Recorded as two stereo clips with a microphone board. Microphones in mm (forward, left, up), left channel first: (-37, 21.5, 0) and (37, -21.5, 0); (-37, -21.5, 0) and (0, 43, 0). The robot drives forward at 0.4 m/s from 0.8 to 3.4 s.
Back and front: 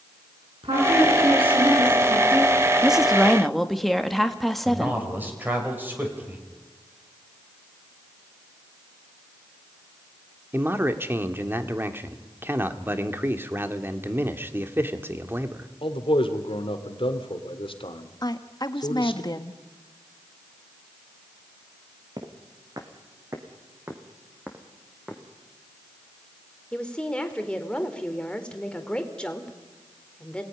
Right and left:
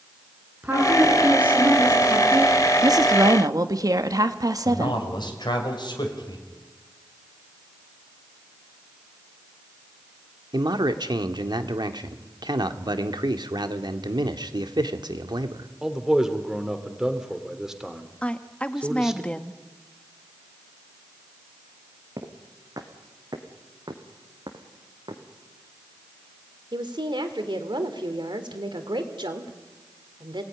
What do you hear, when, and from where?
0.6 s a woman speaking: 10° right, 8.5 m; by 2.5 s 15° right, 7.5 m
2.8 s a woman speaking: 50° left, 1.5 m; by 5.0 s 60° left, 1.4 m
4.7 s a man speaking: 100° right, 4.5 m
10.5 s a man speaking: 35° left, 1.6 m
15.8 s a man speaking: 145° left, 2.5 m
18.2 s a woman speaking: 170° left, 1.2 m
22.2 s footsteps: 15° left, 3 m; by 25.2 s 50° left, 3 m
26.7 s a woman speaking: 70° left, 2.5 m